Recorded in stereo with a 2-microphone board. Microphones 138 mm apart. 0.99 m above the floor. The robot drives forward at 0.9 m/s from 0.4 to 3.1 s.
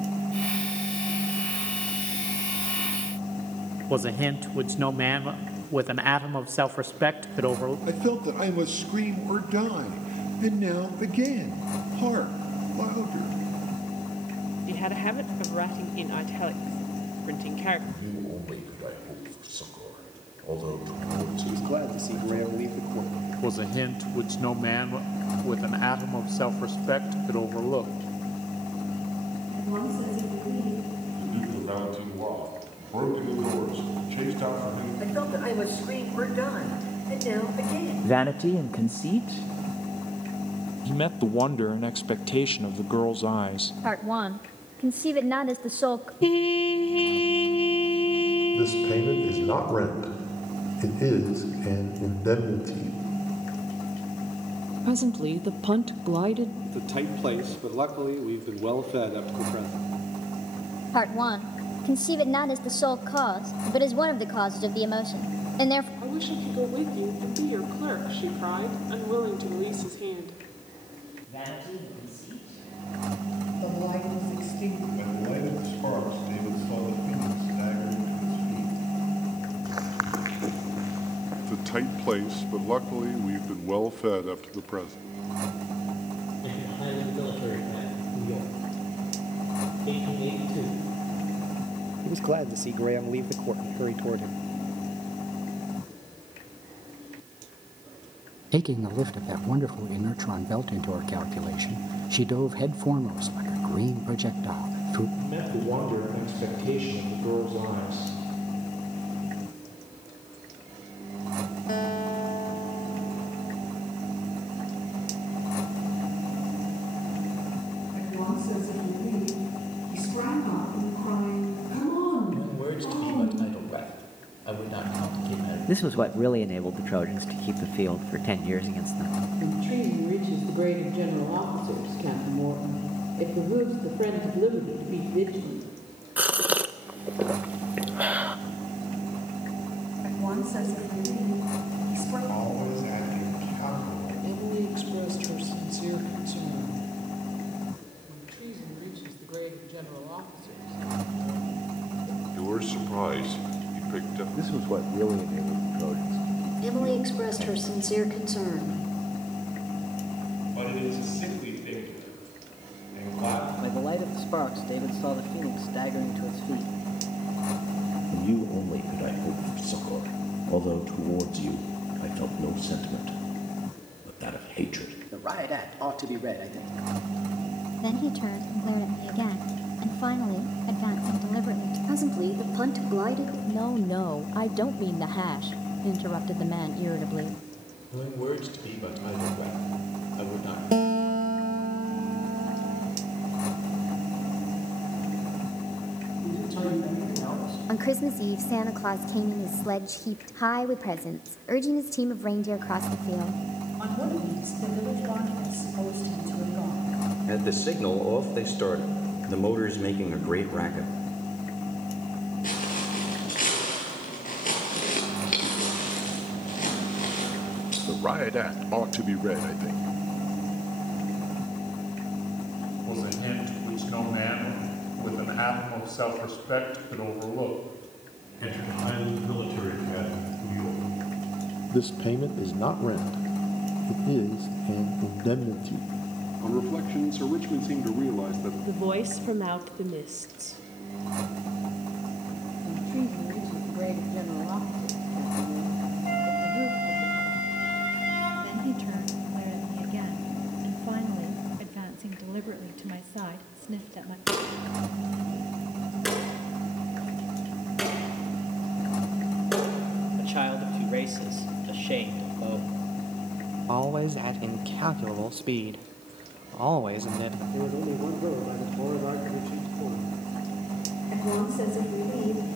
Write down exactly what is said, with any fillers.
was a hint which no man with an atom of self-respect could overlook. I felt that I must scream or die, and now again, hark, louder. You had a habit of writing in italics, printing characters. You will make thy hope for succor, although the court is glad to see Graham leave the court. Was a hint which no man with an atom of self-respect could overlook. One says he believed. The Duke of Valentinois broke into the doors, chased out from him. I felt that I must scream or die, and now again. Vanity and conceit? He met the wonder and expectation of the girl's eyes. Part one. Conceive it not as the sulk. This payment is not rent. It is an indemnity. Presently, the punt glided. It's a tight place, but luckily we've been well fed up to the present. Part one. Conceive it not as the sole cause, but as one of the causes of the emotion, and therefore... I wish I could go with you and be your clerk, she cried, unwilling to release his hand. Vanity and conceit. The light was extinct. By the light of the sparks, David saw the Phoenix staggering to his feet. It's a tight place, but luckily we've been well fed up to the present. In a highly military plant, New York, eighteen eighty-two. He was glad to see Graham leave the court and hurry toward him. Taking the lift of that wonderful inertron belt into her calculation, she dove head foremost like a green projectile through... Met the wonder and expectation in the girl's eyes. This was what really enabled the Trojans to keep the field for ten years against them. When training reaches the grade of general officers, Captain Morton, it behooves the friends of liberty to be vigilant. And one says that he sprang always acting calmly. Emily expressed her sincere concern. When treason reaches the grade of general officers. To her surprise, he picked up. This was what really enabled. Emily expressed her sincere concern. But it is a sickly thing to do. And glad. By the light of the sparks, David saw the Phoenix staggering to its feet. From you only could I hope for succor, although towards you I felt no sentiment, but that of hatred. The riot act ought to be read, I think. Then he turned and glared at me again, and finally, advancing deliberately. Presently, the punt glided. No, no, I don't mean the hash, interrupted the man irritably. Knowing words to be but idle breath, I would not. On Christmas Eve, Santa Claus came in his sledge heaped high with presents, urging his team of reindeer across the field. On one of these, the village wanderer was supposed to have gone. At the signal, off they started, the motors making a great racket. The riot act ought to be read, I think. Was a hint which no man with an atom of self-respect could overlook. Entered Highland Military Academy, New York. This payment is not rent. It is an indemnity. On reflection, Sir Richmond seemed to realize that the voice from out the mists. When treason reaches the grade of general officer, then he turned and glared at me again, and finally, advancing deliberately to my side, sniffed at my... A child of two races, ashamed of both. Always at incalculable speed. Always amid... There was only one road by the floor of Archbishop's Court. And one says if we leave,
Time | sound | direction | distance
3.9 | a man speaking | 15° right (ahead or behind) | 0.8 m
7.9 | a man speaking | 70° right (ahead or behind) | 1.5 m
14.7 | a woman speaking | 70° left (ahead or behind) | 0.8 m
17.8 | a man speaking | 35° right (ahead or behind) | 4 m
21.4 | a man speaking | 75° right (ahead or behind) | 2 m
23.4 | a man speaking | 30° left (ahead or behind) | 0.9 m
29.5 | a woman speaking | 50° right (ahead or behind) | 10 m
31.2 | a man speaking | 50° right (ahead or behind) | 6 m
35.0 | a man speaking | 15° left (ahead or behind) | 5 m
38.0 | a man speaking | 15° left (ahead or behind) | 0.5 m
40.9 | a man speaking | 40° left (ahead or behind) | 0.5 m
43.8 | a woman speaking | 10° right (ahead or behind) | 0.6 m
46.2 | a trumpet | 45° left (ahead or behind) | 0.5 m
48.5 | a man speaking | 25° left (ahead or behind) | 4.5 m
54.9 | a woman speaking | 45° right (ahead or behind) | 0.8 m
56.6 | a man speaking | 55° right (ahead or behind) | 1.7 m
60.9 | a woman speaking | 30° left (ahead or behind) | 0.7 m
66.0 | a woman speaking | 40° right (ahead or behind) | 3 m
71.3 | a man speaking | 50° left (ahead or behind) | 7.5 m
73.6 | a woman speaking | 80° left | 6 m
75.0 | a man speaking | 85° left | 5 m
79.7 | footsteps | 30° right (ahead or behind) | 1.9 m
81.4 | a man speaking | centre (ahead or behind) | 0.9 m
86.4 | a man speaking | 40° left (ahead or behind) | 4 m
92.0 | a man speaking | 65° right (ahead or behind) | 0.6 m
98.5 | a man speaking | 30° right (ahead or behind) | 0.6 m
105.2 | a man speaking | 70° right (ahead or behind) | 3.5 m
111.7 | a guitar | 90° left | 1.6 m
118.0 | a woman speaking | 70° left (ahead or behind) | 10 m
122.3 | a man speaking | 40° left (ahead or behind) | 4.5 m
125.7 | a man speaking | 15° left (ahead or behind) | 0.6 m
129.4 | a woman speaking | 80° right | 3 m
136.2 | a gasp | 10° right (ahead or behind) | 0.7 m
140.0 | a woman speaking | 20° right (ahead or behind) | 5.5 m
142.3 | a man speaking | 70° left (ahead or behind) | 7 m
144.2 | a woman speaking | 80° right | 4 m
148.1 | a woman speaking | 35° right (ahead or behind) | 4 m
152.3 | a man speaking | 5° left (ahead or behind) | 2.5 m
154.3 | a man speaking | 20° right (ahead or behind) | 0.8 m
156.6 | a woman speaking | 5° left (ahead or behind) | 3.5 m
160.6 | a man speaking | 65° left (ahead or behind) | 8 m
163.6 | a man speaking | 35° left (ahead or behind) | 1.3 m
168.1 | a man speaking | 70° left (ahead or behind) | 1.3 m
175.1 | a man speaking | 25° right (ahead or behind) | 2.5 m
177.8 | a woman speaking | 35° left (ahead or behind) | 0.9 m
181.9 | a woman speaking | 25° right (ahead or behind) | 2 m
183.5 | a woman speaking | 30° left (ahead or behind) | 0.7 m
187.9 | a man speaking | 45° left (ahead or behind) | 4 m
190.7 | a guitar | 85° right | 1.1 m
196.2 | a man speaking | 30° left (ahead or behind) | 7 m
197.7 | a woman speaking | 25° left (ahead or behind) | 0.7 m
203.8 | a woman speaking | 15° right (ahead or behind) | 6 m
207.3 | a man speaking | 20° left (ahead or behind) | 2.5 m
212.4 | footsteps | 85° left | 9 m
217.9 | a man speaking | 10° right (ahead or behind) | 0.9 m
222.9 | a man speaking | 30° left (ahead or behind) | 5.5 m
228.4 | a man speaking | 25° left (ahead or behind) | 9.5 m
231.7 | a man speaking | 45° left (ahead or behind) | 0.8 m
236.4 | a man speaking | 10° left (ahead or behind) | 1.6 m
238.6 | a woman speaking | 60° right (ahead or behind) | 1.1 m
242.7 | a woman speaking | 25° right (ahead or behind) | 1.7 m
246.1 | a flute | 80° left | 5 m
248.4 | a woman speaking | 65° right (ahead or behind) | 1.5 m
254.3 | hammering | centre (ahead or behind) | 9.5 m
260.2 | a man speaking | 65° right (ahead or behind) | 1.8 m
263.7 | a man speaking | 40° right (ahead or behind) | 0.7 m
267.5 | a man speaking | 50° right (ahead or behind) | 2 m
271.1 | a woman speaking | 70° left (ahead or behind) | 4.5 m